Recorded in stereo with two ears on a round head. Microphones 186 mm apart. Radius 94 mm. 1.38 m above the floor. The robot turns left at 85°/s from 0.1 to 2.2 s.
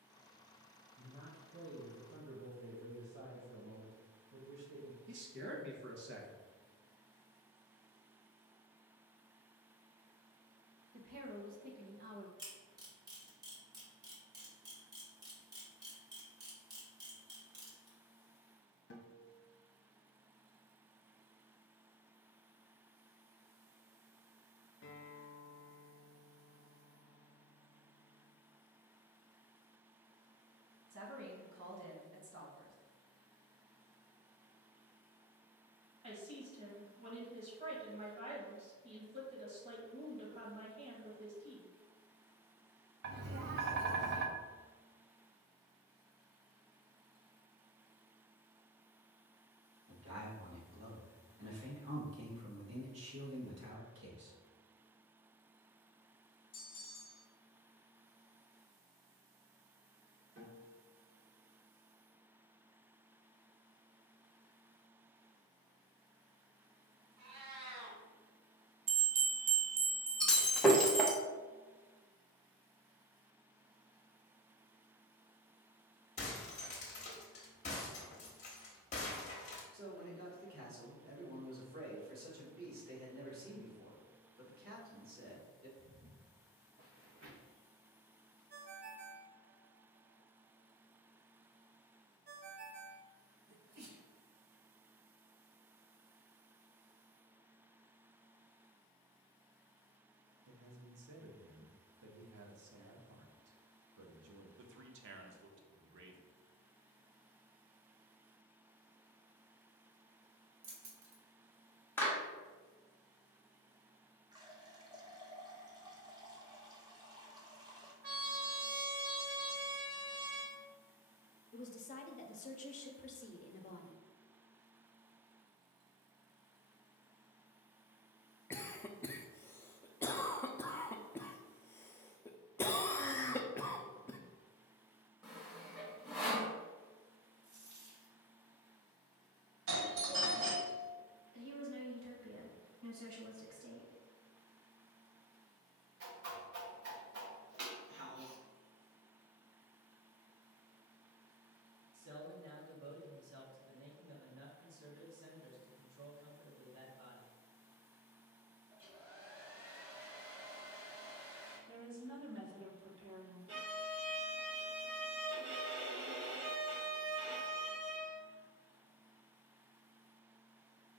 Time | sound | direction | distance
1.0 | a man speaking | straight ahead | 1.4 m
5.1 | a man speaking | 55° right (ahead or behind) | 1.0 m
10.9 | a woman speaking | 40° right (ahead or behind) | 0.8 m
12.4 | a camera shutter | 20° right (ahead or behind) | 1.2 m
18.9 | a guitar | 60° left (ahead or behind) | 0.8 m
24.8 | a guitar | 60° left (ahead or behind) | 0.6 m
30.9 | a woman speaking | 75° right (ahead or behind) | 1.5 m
36.0 | a woman speaking | 30° right (ahead or behind) | 1.6 m
43.0 | tapping | 55° right (ahead or behind) | 0.5 m
49.9 | a man speaking | 60° right (ahead or behind) | 1.5 m
56.5 | a bell | 30° left (ahead or behind) | 1.0 m
60.4 | a guitar | 60° right (ahead or behind) | 1.8 m
67.2 | a cat meowing | 50° right (ahead or behind) | 1.5 m
68.9 | a bell | 65° right (ahead or behind) | 0.9 m
70.2 | breaking glass | 5° left (ahead or behind) | 0.6 m
76.2 | breaking glass | 35° left (ahead or behind) | 1.2 m
79.7 | a man speaking | 45° right (ahead or behind) | 1.7 m
85.8 | footsteps | 40° right (ahead or behind) | 2.0 m
88.5 | a ringtone | 50° right (ahead or behind) | 0.7 m
93.5 | a sneeze | 55° right (ahead or behind) | 1.8 m
100.5 | a man speaking | 80° right | 0.8 m
104.6 | a man speaking | 65° right (ahead or behind) | 0.8 m
110.6 | keys jangling | 70° right (ahead or behind) | 1.4 m
112.0 | a clap | 10° left (ahead or behind) | 1.2 m
114.3 | a running tap | 20° right (ahead or behind) | 0.9 m
118.0 | a trumpet | 55° right (ahead or behind) | 1.7 m
121.5 | a woman speaking | 40° left (ahead or behind) | 0.6 m
128.5 | a cough | 10° left (ahead or behind) | 0.5 m
135.2 | sawing | centre (ahead or behind) | 1.0 m
137.4 | a dropped coin | 50° right (ahead or behind) | 1.8 m
139.7 | a doorbell | 65° right (ahead or behind) | 0.9 m
141.3 | a woman speaking | 85° right | 1.6 m
146.0 | a whoosh | 55° right (ahead or behind) | 1.0 m
151.9 | a man speaking | 75° right (ahead or behind) | 1.0 m
158.7 | a hair dryer | 10° right (ahead or behind) | 1.0 m
161.7 | a woman speaking | 25° right (ahead or behind) | 1.1 m
163.5 | a violin | 25° right (ahead or behind) | 1.5 m